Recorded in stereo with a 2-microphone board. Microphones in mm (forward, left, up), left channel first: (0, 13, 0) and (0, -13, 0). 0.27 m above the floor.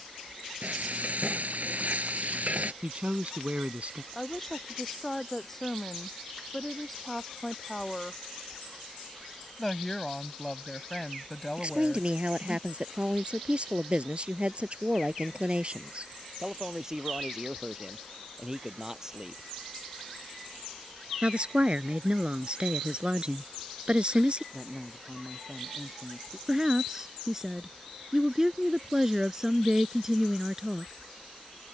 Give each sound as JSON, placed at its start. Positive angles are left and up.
{"t": 0.6, "sound": "frying", "side_deg": -70}
{"t": 2.8, "sound": "a man speaking", "side_deg": -55}
{"t": 4.1, "sound": "a woman speaking", "side_deg": 5}
{"t": 9.6, "sound": "a woman speaking", "side_deg": 10}
{"t": 11.6, "sound": "a woman speaking", "side_deg": -45}
{"t": 16.4, "sound": "a man speaking", "side_deg": -20}
{"t": 21.2, "sound": "a woman speaking", "side_deg": -40}
{"t": 24.5, "sound": "a man speaking", "side_deg": -5}
{"t": 26.5, "sound": "a woman speaking", "side_deg": -15}